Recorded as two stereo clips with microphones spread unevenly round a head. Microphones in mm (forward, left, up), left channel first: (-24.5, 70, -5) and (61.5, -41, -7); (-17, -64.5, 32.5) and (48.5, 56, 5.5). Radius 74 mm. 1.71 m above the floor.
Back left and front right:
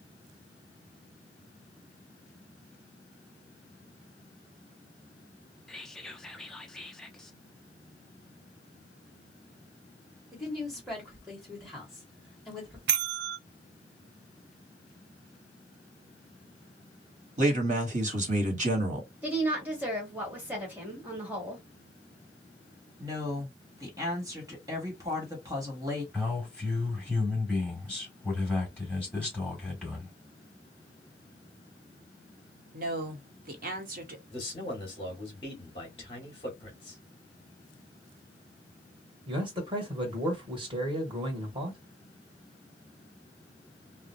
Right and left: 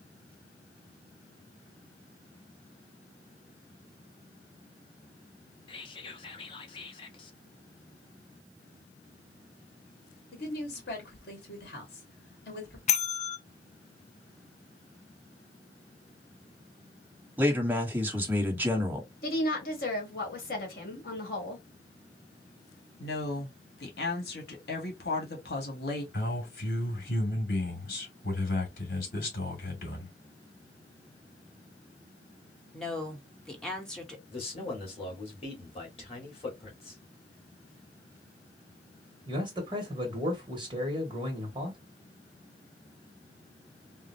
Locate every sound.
5.7 s whispering: 145° right, 0.5 m
10.3 s a woman speaking: 140° right, 1.7 m
12.9 s a bell: 75° right, 0.5 m
17.4 s a man speaking: 20° right, 1.3 m
19.2 s a woman speaking: 130° right, 1.6 m
23.0 s a woman speaking: 120° right, 1.5 m
26.1 s a man speaking: 150° right, 2.5 m
32.7 s a woman speaking: 35° right, 1.2 m
34.3 s a man speaking: 175° right, 1.9 m
39.3 s a man speaking: straight ahead, 1.2 m